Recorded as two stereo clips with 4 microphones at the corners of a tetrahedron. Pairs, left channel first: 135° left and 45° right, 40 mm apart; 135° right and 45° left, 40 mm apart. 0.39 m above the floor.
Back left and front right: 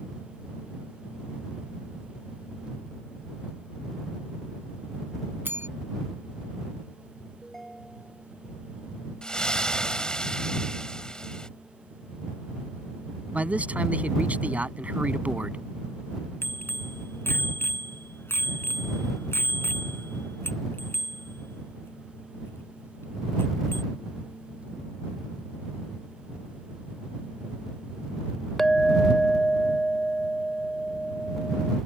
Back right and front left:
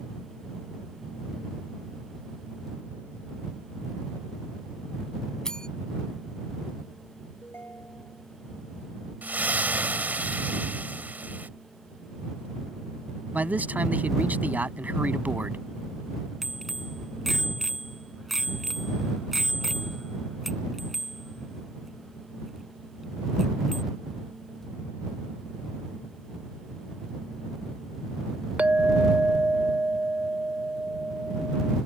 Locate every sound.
5.5 s a bell: 60° right
7.4 s a ringtone: 140° right
9.2 s a splash: 70° left
13.3 s a man speaking: 5° left
16.4 s a bicycle bell: 135° left
28.6 s a clink: 60° left